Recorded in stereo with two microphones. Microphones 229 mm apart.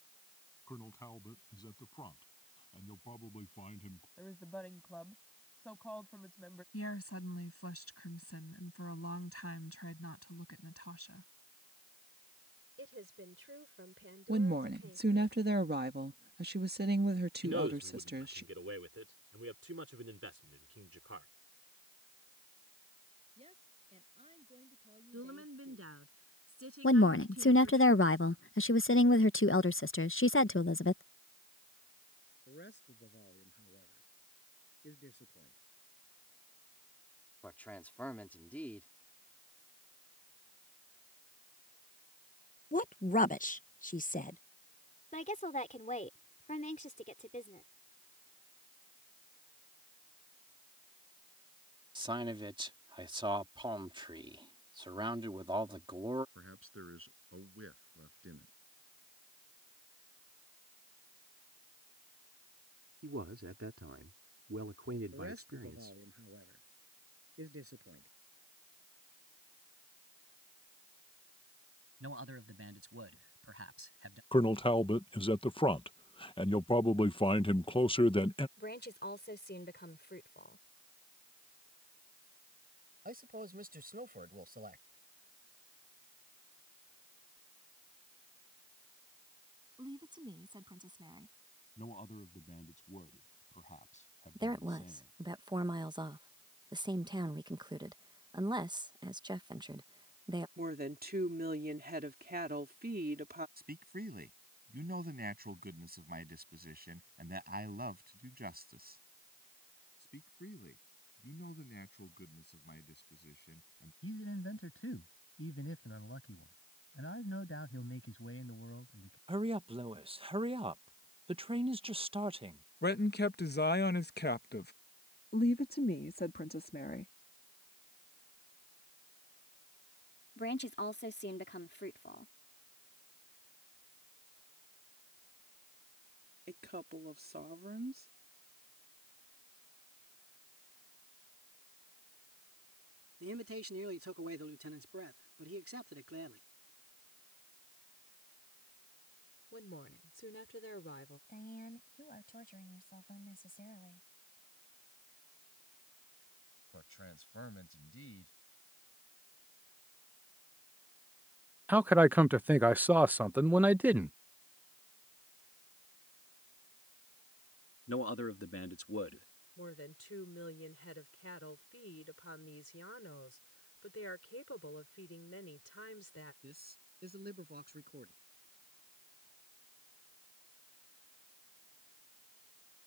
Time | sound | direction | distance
0.7 | a man speaking | 10° left (ahead or behind) | ?
4.2 | a woman speaking | 5° left (ahead or behind) | ?
6.7 | a woman speaking | 85° left | ?
12.8 | a woman speaking | 65° right (ahead or behind) | ?
14.3 | a woman speaking | 45° right (ahead or behind) | ?
17.4 | a man speaking | 80° right | ?
23.4 | a woman speaking | 25° right (ahead or behind) | ?
25.1 | a woman speaking | 80° right | ?
26.8 | a woman speaking | 65° left (ahead or behind) | ?
32.5 | a man speaking | 50° left (ahead or behind) | ?
37.4 | a man speaking | 5° left (ahead or behind) | ?
42.7 | a woman speaking | 35° left (ahead or behind) | ?
45.1 | a woman speaking | 35° left (ahead or behind) | ?
52.0 | a man speaking | 20° right (ahead or behind) | ?
56.4 | a man speaking | 70° right (ahead or behind) | ?
63.0 | a man speaking | 90° right | ?
65.1 | a man speaking | 80° right | ?
72.0 | a man speaking | 75° right (ahead or behind) | ?
74.3 | a man speaking | 25° left (ahead or behind) | ?
78.6 | a woman speaking | 45° left (ahead or behind) | ?
83.0 | a man speaking | 40° right (ahead or behind) | ?
89.8 | a woman speaking | 20° right (ahead or behind) | ?
91.8 | a man speaking | 35° left (ahead or behind) | ?
94.3 | a woman speaking | 20° right (ahead or behind) | ?
100.6 | a woman speaking | 40° right (ahead or behind) | ?
103.6 | a man speaking | 40° right (ahead or behind) | ?
110.0 | a man speaking | 50° left (ahead or behind) | ?
114.0 | a man speaking | 65° left (ahead or behind) | ?
119.3 | a woman speaking | 25° right (ahead or behind) | ?
122.8 | a man speaking | 50° left (ahead or behind) | ?
125.3 | a woman speaking | 45° left (ahead or behind) | ?
130.4 | a woman speaking | 50° left (ahead or behind) | ?
136.5 | a woman speaking | 45° right (ahead or behind) | ?
143.2 | a man speaking | 80° right | ?
149.5 | a woman speaking | 60° left (ahead or behind) | ?
151.3 | a woman speaking | 40° left (ahead or behind) | ?
156.7 | a man speaking | 75° left (ahead or behind) | ?
161.7 | a man speaking | 10° right (ahead or behind) | ?
167.9 | a man speaking | 80° left | ?
169.6 | a woman speaking | 85° left | ?
176.4 | a man speaking | 45° right (ahead or behind) | ?